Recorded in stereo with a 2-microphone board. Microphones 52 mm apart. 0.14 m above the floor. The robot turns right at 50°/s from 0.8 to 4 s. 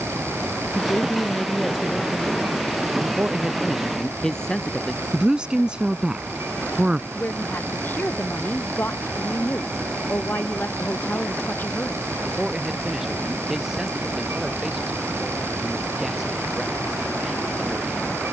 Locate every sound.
0.8 s a woman speaking: 130° left; by 2.5 s 145° right
3.0 s a man speaking: 35° right; by 5.0 s 10° left
5.1 s a woman speaking: 15° right (ahead or behind)
7.2 s a woman speaking: 35° left (ahead or behind)
12.2 s a man speaking: 10° right (ahead or behind)